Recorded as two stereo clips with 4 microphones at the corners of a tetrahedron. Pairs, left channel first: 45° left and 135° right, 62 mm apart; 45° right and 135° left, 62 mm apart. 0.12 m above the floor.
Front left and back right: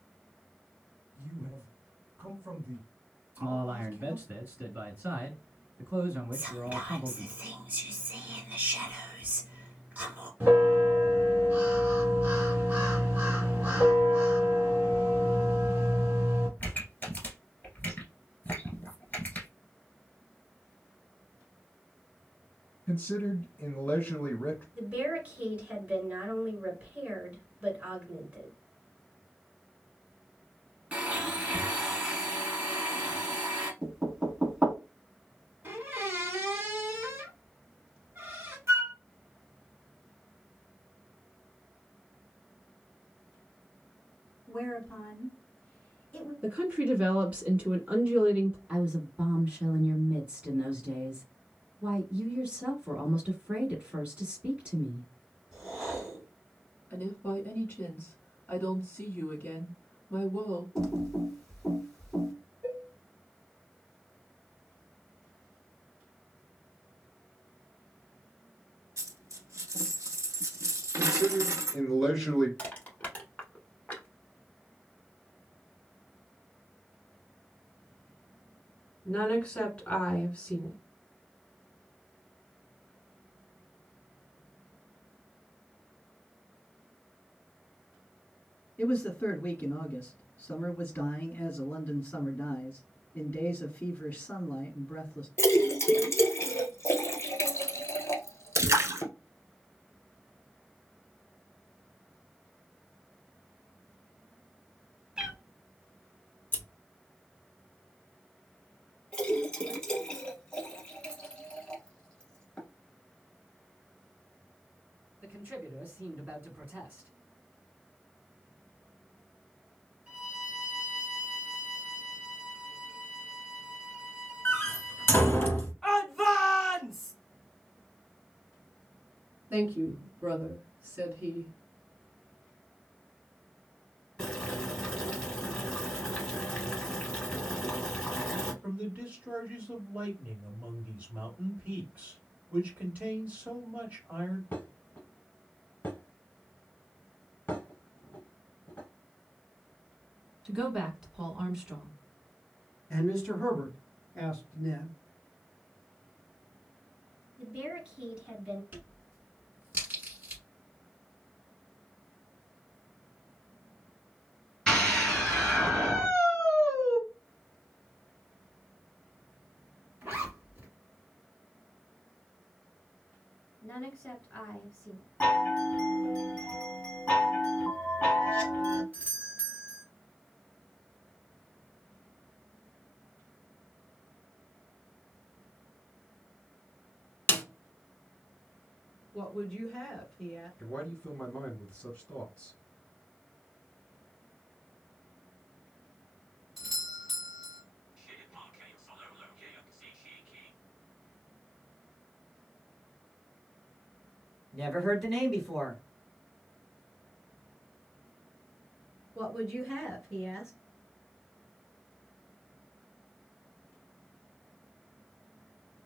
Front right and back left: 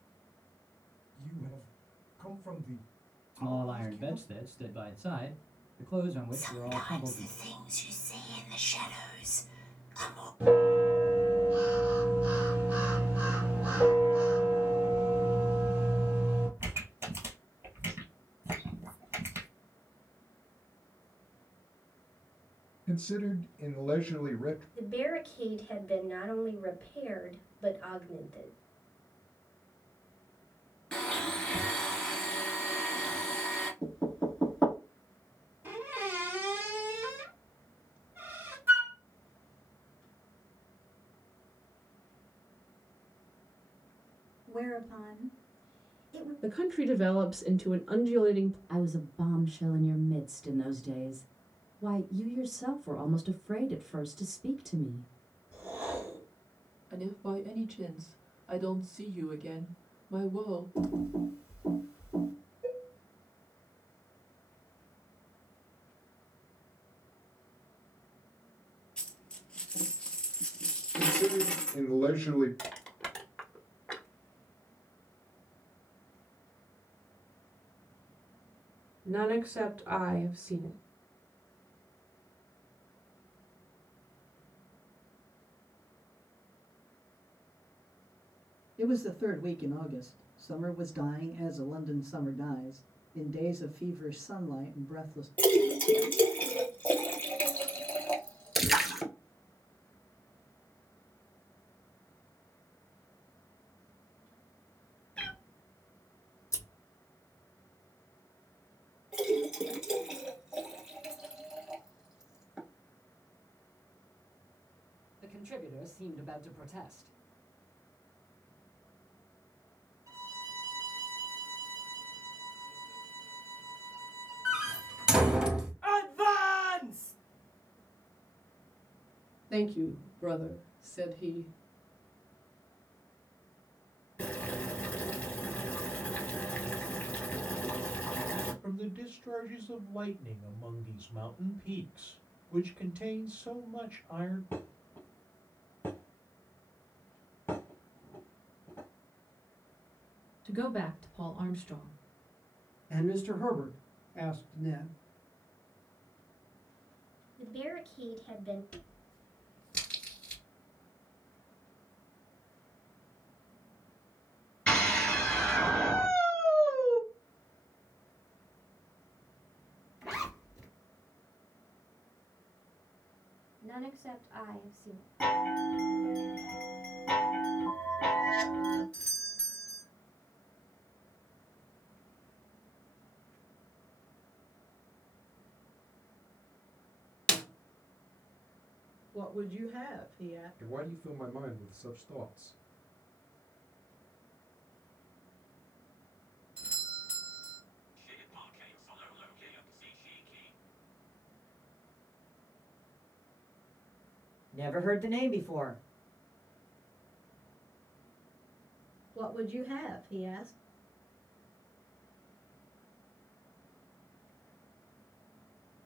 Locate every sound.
1.1 s a man speaking: 115° right, 1.5 m
3.4 s a man speaking: 170° right, 2.0 m
6.3 s whispering: 105° right, 1.7 m
10.4 s a bell: 175° right, 2.0 m
16.6 s a pop: 100° left, 1.2 m
22.9 s a man speaking: 5° left, 1.4 m
24.8 s a woman speaking: 105° right, 1.7 m
30.9 s a blender: 105° right, 0.9 m
33.8 s knocking: 90° right, 0.8 m
35.6 s a squeak: 175° left, 1.4 m
38.7 s a flute: 175° right, 0.7 m
44.5 s a woman speaking: 25° left, 1.5 m
46.4 s a woman speaking: 150° right, 1.1 m
48.7 s a woman speaking: 145° right, 1.5 m
55.5 s a whoosh: 140° left, 1.6 m
56.9 s a woman speaking: 65° left, 1.1 m
60.8 s typing on a keyboard: 110° left, 1.2 m
62.6 s dishes clattering: 90° right, 1.3 m
69.0 s a dropped coin: 115° right, 0.6 m
71.0 s a man speaking: 55° right, 1.4 m
72.6 s crushing: 20° left, 0.9 m
79.0 s a woman speaking: 95° left, 1.3 m
88.8 s a man speaking: 75° left, 1.3 m
95.4 s a splash: 10° left, 0.8 m
98.5 s a splash: 140° right, 0.5 m
105.2 s a cat meowing: 75° right, 0.6 m
106.5 s scissors: 15° right, 0.6 m
109.1 s a splash: 80° left, 0.9 m
115.2 s a man speaking: 155° right, 1.8 m
120.1 s a violin: 155° left, 0.9 m
124.5 s a door slam: 65° left, 0.9 m
125.8 s a shout: 40° right, 1.2 m
129.5 s a woman speaking: 150° right, 1.6 m
134.2 s boiling: 15° right, 1.4 m
138.6 s a man speaking: 170° right, 1.4 m
144.5 s dishes clattering: 5° right, 1.2 m
150.4 s a woman speaking: 65° right, 1.1 m
152.9 s a man speaking: 20° right, 1.5 m
157.4 s a woman speaking: 105° right, 1.1 m
158.7 s a crack: 105° right, 1.1 m
164.7 s a scream: 20° right, 1.8 m
170.0 s a zipper: 140° right, 1.6 m
173.6 s a woman speaking: 115° left, 1.6 m
175.2 s a chime: 20° left, 1.5 m
178.9 s a doorbell: 110° right, 1.8 m
187.3 s a snare drum: 15° left, 0.7 m
189.1 s a woman speaking: 115° left, 1.3 m
190.6 s a man speaking: 100° left, 1.6 m
196.6 s a doorbell: 135° left, 1.7 m
198.0 s whispering: 70° right, 1.5 m
204.5 s a man speaking: 40° right, 1.1 m
209.2 s a woman speaking: 155° left, 1.5 m